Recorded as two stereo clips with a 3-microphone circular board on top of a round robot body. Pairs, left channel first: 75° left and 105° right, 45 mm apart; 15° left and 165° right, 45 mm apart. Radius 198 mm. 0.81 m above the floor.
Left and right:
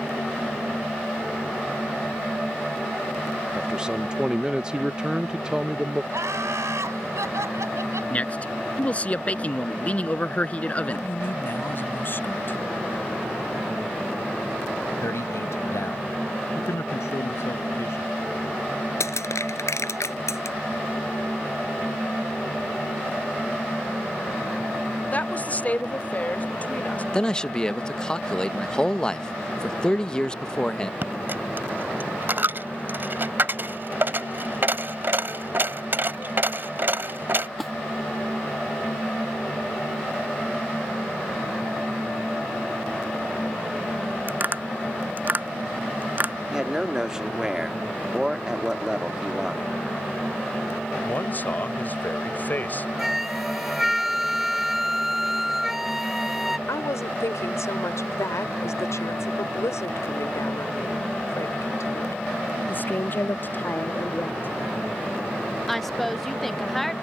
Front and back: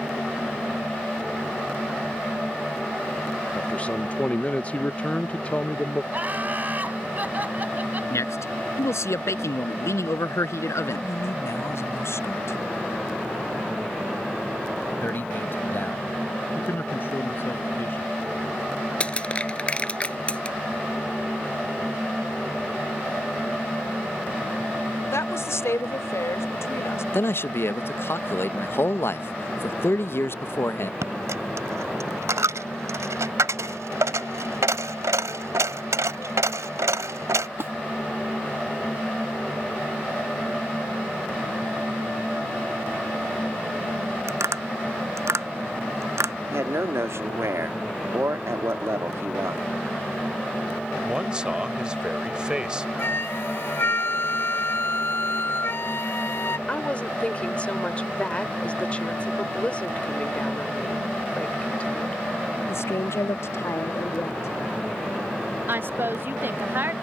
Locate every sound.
3.5 s a man speaking: 40° right
6.1 s laughter: 110° right
8.1 s a man speaking: 15° left
10.9 s a man speaking: 30° left
15.0 s a man speaking: 55° left
16.6 s a man speaking: 55° left
19.0 s crushing: 80° left
25.1 s a woman speaking: 20° left
27.1 s a man speaking: 5° left
31.0 s a dropped coin: 155° right
37.6 s a splash: 160° left
44.3 s tapping: 155° right
46.5 s a man speaking: straight behind
51.0 s a man speaking: 125° left
53.0 s a flute: 20° right
56.7 s a woman speaking: 75° left
62.7 s a woman speaking: 30° left
65.7 s a woman speaking: 160° left